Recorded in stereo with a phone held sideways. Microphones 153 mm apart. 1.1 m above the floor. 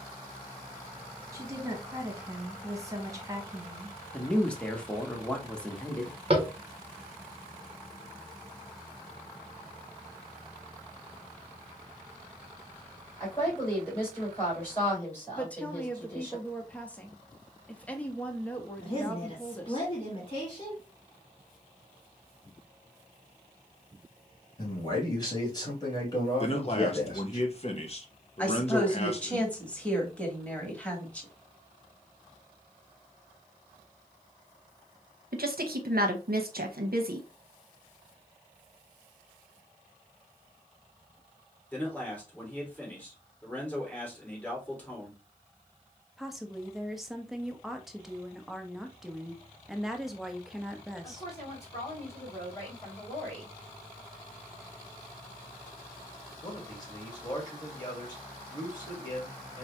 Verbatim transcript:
She did not credit him with so much acumen. The news, therefore, or what was intended, I quite believe that Mister Micawber saw himself but tell in his me of judicial... the people who were passing. If any one noteworthy... Isn't it a splendid imitation? And why do you say it's something I don't often get? Then at last, when he had finished, I suppose you have chances here of getting married, haven't you? But just to keep him out of mischief and busy. Then at last, when he had finished, Lorenzo asked in a doubtful tone, Possibly there is something you ought to do and are not doing, and that is why you cannot rest. Of course I went sprawling into the road right in front of the lorry. One of these leaves, larger than the others, moves to the end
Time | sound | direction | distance
1.3 | a woman speaking | 20° right (ahead or behind) | 1.4 m
4.1 | a man speaking | 5° left (ahead or behind) | 0.9 m
6.3 | tapping | 40° right (ahead or behind) | 0.9 m
13.2 | a woman speaking | 15° left (ahead or behind) | 3 m
15.4 | a woman speaking | 10° left (ahead or behind) | 0.8 m
18.8 | a woman speaking | 35° left (ahead or behind) | 1.9 m
24.6 | a man speaking | 25° left (ahead or behind) | 2.0 m
26.4 | a man speaking | 40° left (ahead or behind) | 0.8 m
28.4 | a woman speaking | 10° left (ahead or behind) | 1.2 m
35.3 | a woman speaking | 80° right | 0.8 m
41.7 | a man speaking | 10° left (ahead or behind) | 2.5 m
46.2 | a woman speaking | centre (ahead or behind) | 0.7 m
51.0 | a woman speaking | 20° left (ahead or behind) | 2.5 m
56.4 | a man speaking | 25° left (ahead or behind) | 1.6 m